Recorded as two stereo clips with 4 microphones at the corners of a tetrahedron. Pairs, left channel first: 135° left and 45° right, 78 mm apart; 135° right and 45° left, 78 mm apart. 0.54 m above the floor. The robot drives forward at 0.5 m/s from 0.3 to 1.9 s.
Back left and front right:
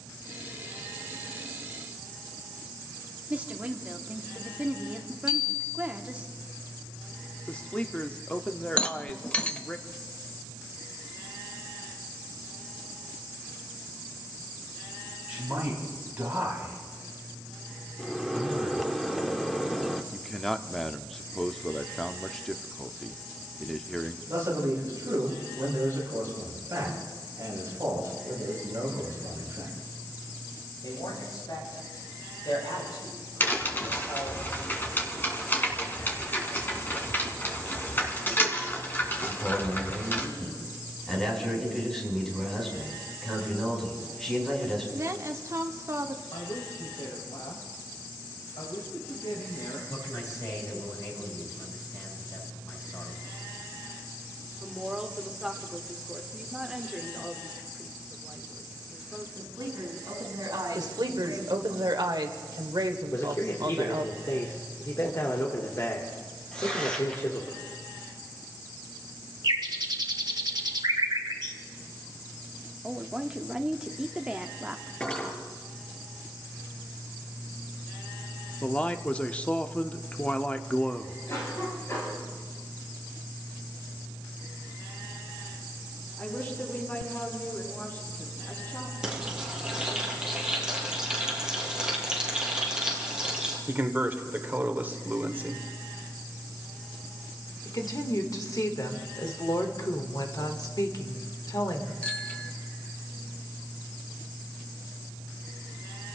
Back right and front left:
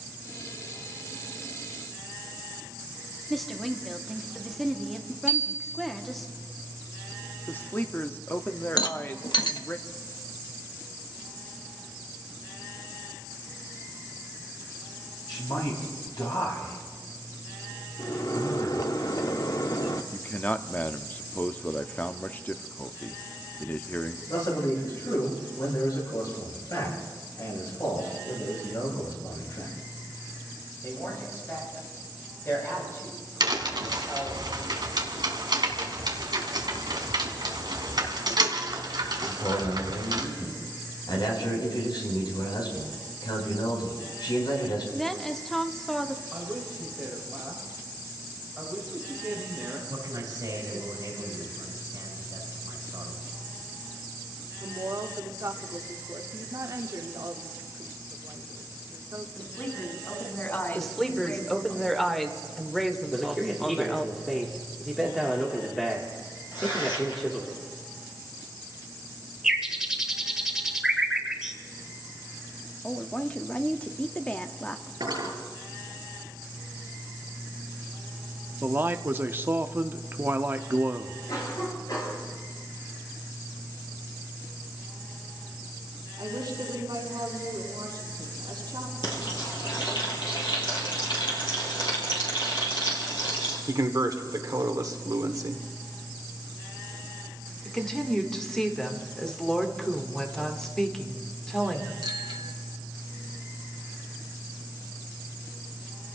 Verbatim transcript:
Mister Wingfield thinks the vicinity of Brunswick Square just... The sleepers open their eyes and Rick... She might die. You cannot, madam, suppose what I found much difficulty in adhering... Thus a belief is true when there is a corresponding fact, and is false when there is no corresponding fact. They weren't expecting their attitude. So... And after introducing me to her husband, Count Rinaldi, she invited us... Then, as Tom saw the... I wish you said at last. I wish we could get in there. What can I say that will enable you to understand the depth of my sorrow? The moral philosophical discourse need not enter into all these caprices of language. So the sleepers open their eyes. The sleepers open their eyes and raise themselves on their elbows. Face, he bent down and opened his bag, looking at him chiseled. Oh, we're going to run you to eat the bad luck. The light was a softened twilight glow. I wish that we might have you in Washington as chocolate. He conversed with a colorless fluency. He continued to see them as Lord Coombe went on speaking, telling them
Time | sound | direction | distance
3.3 | a woman speaking | 50° right | 1.1 m
5.3 | a bicycle bell | 105° left | 3.5 m
7.5 | a woman speaking | 165° right | 0.8 m
8.8 | a rattle | 150° right | 0.8 m
15.3 | a man speaking | 115° right | 4 m
18.0 | a microwave | 135° right | 0.8 m
20.1 | a man speaking | 145° right | 0.6 m
24.3 | a man speaking | 100° right | 8.5 m
30.8 | a man speaking | 170° left | 8.5 m
33.4 | a crack | 70° left | 1.8 m
39.3 | a man speaking | 140° right | 5 m
44.9 | a woman speaking | 50° right | 1.1 m
46.3 | a man speaking | 125° left | 2.5 m
49.9 | a man speaking | 90° left | 6 m
54.6 | a woman speaking | 30° left | 1.6 m
59.4 | a woman speaking | 75° right | 5 m
60.8 | a woman speaking | 50° right | 1.5 m
63.1 | a man speaking | 135° left | 1.6 m
66.5 | tearing paper | 145° right | 3 m
69.4 | a bird | 40° right | 1.7 m
72.8 | a woman speaking | 105° right | 0.7 m
75.0 | cutlery clinking | 60° left | 6 m
78.6 | a man speaking | 80° left | 0.8 m
81.3 | a cough | 170° right | 9 m
86.2 | a woman speaking | 70° left | 5.5 m
89.0 | frying | 125° right | 4 m
93.7 | a man speaking | 15° left | 1.4 m
97.7 | a woman speaking | 145° left | 1.9 m
102.0 | a bicycle bell | 65° left | 2.5 m